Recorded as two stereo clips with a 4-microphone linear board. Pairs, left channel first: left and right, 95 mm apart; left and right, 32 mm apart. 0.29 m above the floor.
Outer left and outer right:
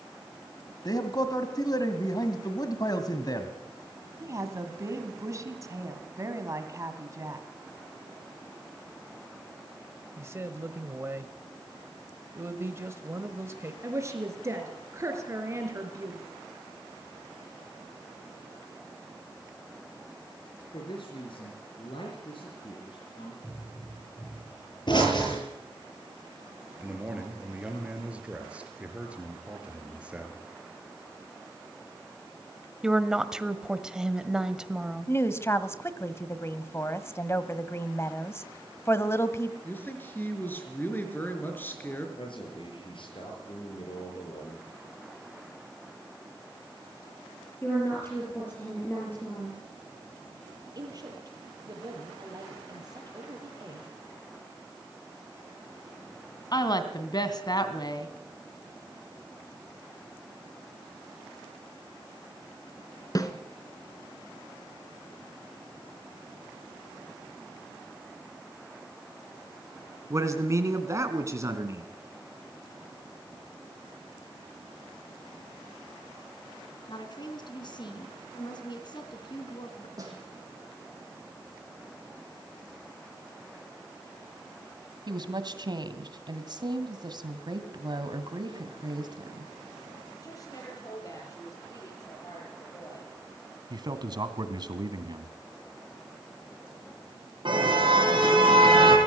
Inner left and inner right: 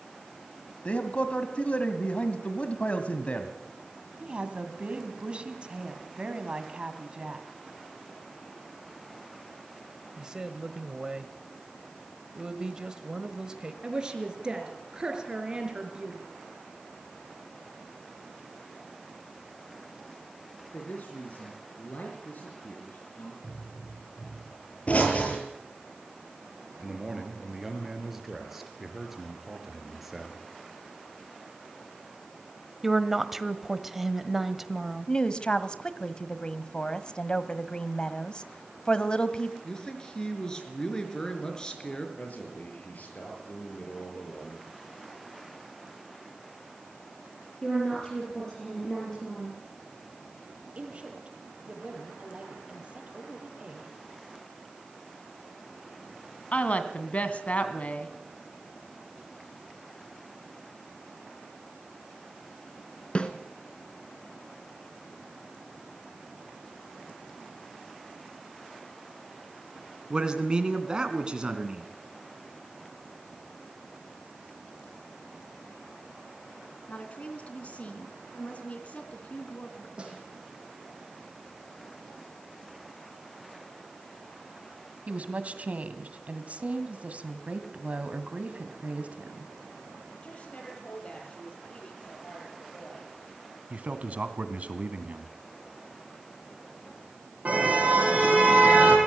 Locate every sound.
0.8 s a man speaking: 45° left (ahead or behind), 1.9 m
4.2 s a woman speaking: 35° right (ahead or behind), 2.5 m
10.2 s a man speaking: 30° right (ahead or behind), 1.3 m
13.8 s a woman speaking: 30° right (ahead or behind), 4.5 m
20.7 s a man speaking: 70° left (ahead or behind), 4.5 m
23.4 s a pop: 55° left (ahead or behind), 8.5 m
26.8 s a man speaking: 15° right (ahead or behind), 4.5 m
32.8 s a woman speaking: 10° right (ahead or behind), 1.5 m
35.1 s a woman speaking: 30° left (ahead or behind), 1.3 m
39.6 s a man speaking: 20° left (ahead or behind), 5 m
42.2 s a man speaking: 65° left (ahead or behind), 8 m
47.6 s a woman speaking: 25° left (ahead or behind), 6 m
50.8 s a woman speaking: 45° right (ahead or behind), 8 m
56.5 s a woman speaking: 50° left (ahead or behind), 2.5 m
63.1 s a snare drum: 40° left (ahead or behind), 2 m
70.1 s a man speaking: 35° right (ahead or behind), 2.5 m
76.9 s a woman speaking: 55° left (ahead or behind), 3 m
80.0 s a snare drum: 40° right (ahead or behind), 7.5 m
85.1 s a woman speaking: 55° right (ahead or behind), 2.5 m
90.2 s a woman speaking: 40° left (ahead or behind), 9 m
93.7 s a man speaking: 55° right (ahead or behind), 2.5 m
97.5 s a car horn: 65° right (ahead or behind), 6 m